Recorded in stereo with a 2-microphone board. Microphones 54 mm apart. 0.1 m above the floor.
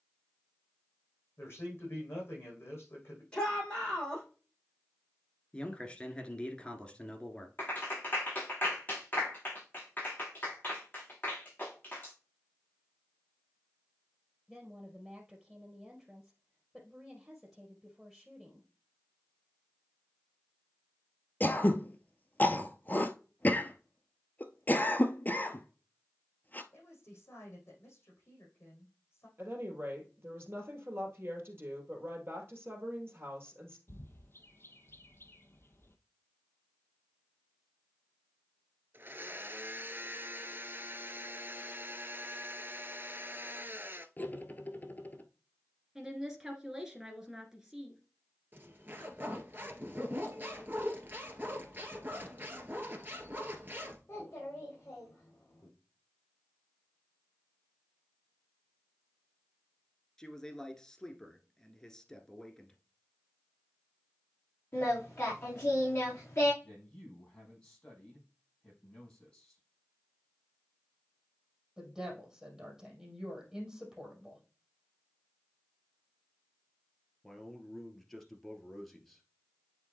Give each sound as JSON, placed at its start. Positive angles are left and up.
{"t": 1.4, "sound": "a man speaking", "side_deg": 50, "distance_m": 5.0}
{"t": 3.3, "sound": "a shout", "side_deg": 20, "distance_m": 4.5}
{"t": 5.5, "sound": "a man speaking", "side_deg": 20, "distance_m": 1.2}
{"t": 7.6, "sound": "a clap", "side_deg": 35, "distance_m": 6.0}
{"t": 14.5, "sound": "a woman speaking", "side_deg": -15, "distance_m": 1.9}
{"t": 21.4, "sound": "throat clearing", "side_deg": 35, "distance_m": 0.7}
{"t": 26.7, "sound": "a woman speaking", "side_deg": 50, "distance_m": 5.0}
{"t": 29.4, "sound": "a woman speaking", "side_deg": -50, "distance_m": 2.5}
{"t": 33.9, "sound": "a bird", "side_deg": 55, "distance_m": 0.8}
{"t": 38.9, "sound": "a blender", "side_deg": -45, "distance_m": 0.6}
{"t": 44.2, "sound": "cutlery clinking", "side_deg": 35, "distance_m": 1.0}
{"t": 46.0, "sound": "a woman speaking", "side_deg": -10, "distance_m": 1.5}
{"t": 48.5, "sound": "a zipper", "side_deg": -40, "distance_m": 1.5}
{"t": 54.1, "sound": "a child speaking", "side_deg": 50, "distance_m": 5.0}
{"t": 60.2, "sound": "a man speaking", "side_deg": 10, "distance_m": 1.2}
{"t": 64.7, "sound": "singing", "side_deg": 40, "distance_m": 4.0}
{"t": 66.6, "sound": "a man speaking", "side_deg": 20, "distance_m": 5.0}
{"t": 71.8, "sound": "a woman speaking", "side_deg": -5, "distance_m": 3.0}
{"t": 77.2, "sound": "a man speaking", "side_deg": 5, "distance_m": 1.6}